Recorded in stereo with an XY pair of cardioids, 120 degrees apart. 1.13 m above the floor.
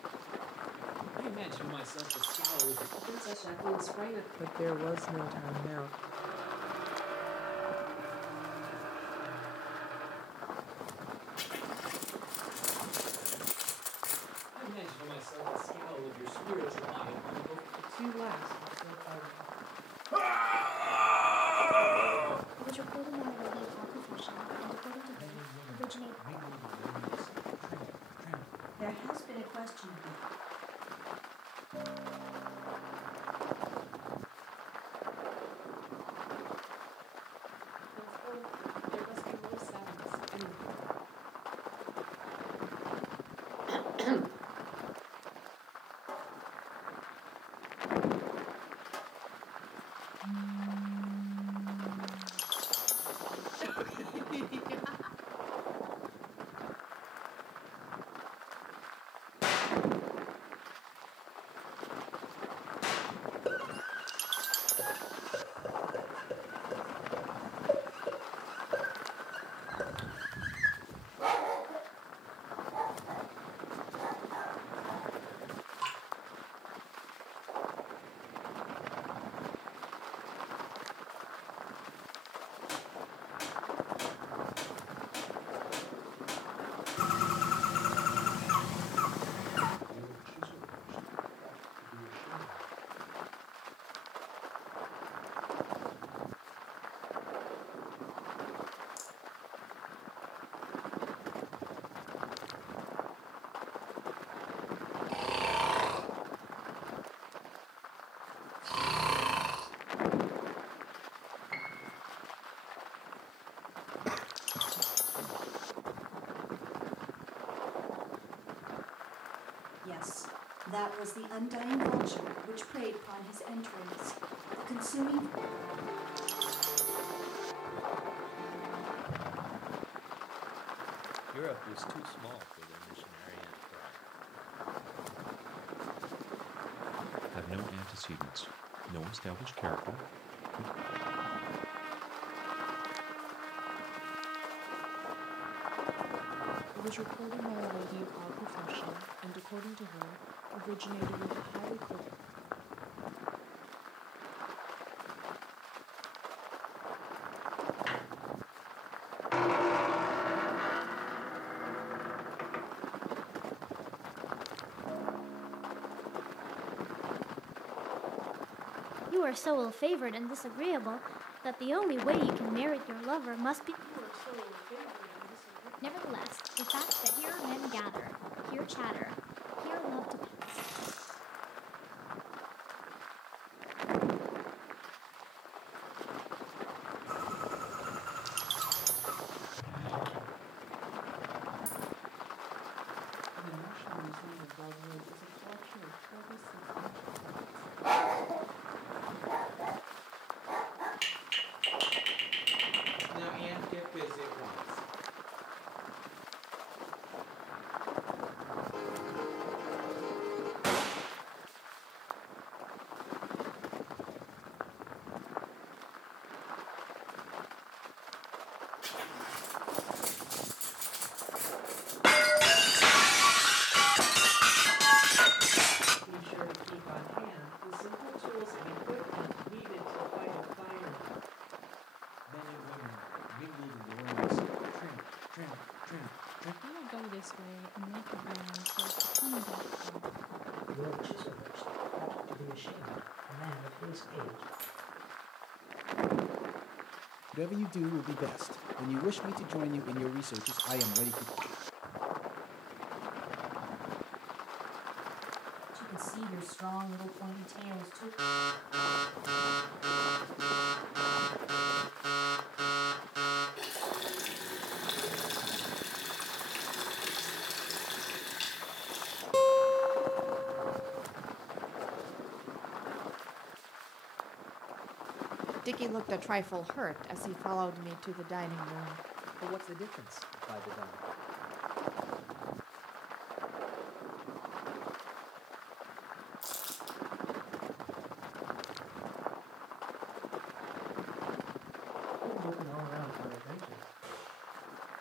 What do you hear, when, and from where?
1.2 s a man speaking: straight ahead, 1.6 m
3.0 s a woman speaking: 50° right, 5 m
4.4 s a woman speaking: 10° left, 0.6 m
6.0 s a squeak: 65° right, 3 m
11.4 s a zipper: 55° left, 1.4 m
14.5 s a man speaking: 15° right, 3.5 m
17.8 s a woman speaking: 65° right, 1.3 m
20.1 s a scream: 25° right, 4 m
22.6 s a woman speaking: 20° left, 1.7 m
25.1 s a man speaking: 60° left, 1.5 m
28.8 s a woman speaking: straight ahead, 3 m
31.7 s a guitar: 25° right, 1.7 m
38.0 s a woman speaking: 35° right, 3.5 m
43.7 s a cough: 35° right, 0.5 m
46.1 s a cupboard door: 5° right, 1.8 m
50.2 s a pop: 5° right, 0.8 m
53.6 s laughter: 5° left, 0.8 m
59.4 s a gunshot: 70° left, 0.7 m
63.5 s a scream: 20° right, 3 m
69.7 s chewing: 25° right, 0.8 m
71.2 s a dog barking: 45° right, 1.7 m
75.8 s dripping: 30° right, 3.5 m
82.7 s a gunshot: 25° left, 2 m
87.0 s a bird: 65° left, 0.8 m
89.9 s a man speaking: 65° right, 2 m
99.0 s a rattle: 35° left, 1.2 m
105.1 s snoring: 45° right, 1.8 m
111.5 s a piano: 5° right, 0.9 m
114.0 s a cough: 5° right, 0.9 m
119.8 s a woman speaking: 40° right, 2.5 m
125.4 s a piano: straight ahead, 3.5 m
129.1 s an explosion: 45° right, 3 m
131.3 s a man speaking: 50° left, 0.7 m
137.3 s a man speaking: 25° right, 0.5 m
140.7 s a trumpet: 45° right, 6.5 m
146.8 s a woman speaking: 55° right, 0.7 m
151.0 s an explosion: 40° left, 1.5 m
157.9 s a squeak: 10° left, 1.0 m
164.8 s a guitar: 55° right, 5.5 m
169.1 s a woman speaking: 15° right, 0.6 m
173.8 s a woman speaking: 40° right, 4.5 m
175.8 s a woman speaking: 55° left, 1.0 m
180.4 s a dropped coin: 10° right, 2.5 m
187.1 s a bird: 65° right, 6.5 m
189.6 s a drawer: 25° left, 2.5 m
191.7 s a dropped coin: 30° right, 2 m
193.4 s a woman speaking: 60° right, 1.8 m
197.8 s a dog barking: 30° right, 3.5 m
201.0 s a clap: 40° right, 3 m
203.1 s a woman speaking: 30° right, 3 m
208.7 s a piano: 40° left, 1.5 m
210.6 s a gunshot: 30° right, 0.6 m
218.8 s a zipper: 25° right, 4.5 m
222.0 s breaking glass: straight ahead, 0.6 m
226.1 s a woman speaking: 45° right, 3.5 m
232.3 s a man speaking: 65° left, 1.1 m
236.6 s a woman speaking: 25° left, 0.5 m
240.7 s a man speaking: 50° right, 5.5 m
244.5 s keys jangling: 50° right, 1.5 m
247.3 s a man speaking: 40° left, 0.5 m
251.4 s dripping: 30° right, 1.3 m
255.7 s a woman speaking: 35° right, 6.5 m
258.2 s an alarm: 50° right, 5 m
263.6 s a running tap: 25° left, 2.5 m
269.3 s a guitar: 5° right, 0.8 m
275.6 s a woman speaking: 15° right, 0.6 m
279.4 s a man speaking: 25° left, 1.1 m
286.4 s crumpling: 5° left, 4.5 m
292.2 s a man speaking: 35° right, 5 m
294.0 s a gunshot: 60° right, 3.5 m